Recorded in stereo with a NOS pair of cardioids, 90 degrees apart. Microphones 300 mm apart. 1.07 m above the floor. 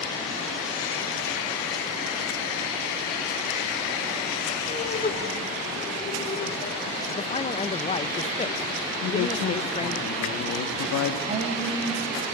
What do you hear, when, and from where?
4.7 s laughter: 30° left, 1.8 m
7.1 s a man speaking: 20° left, 0.7 m
9.0 s a woman speaking: 65° left, 2 m
11.3 s a woman speaking: 20° right, 6.5 m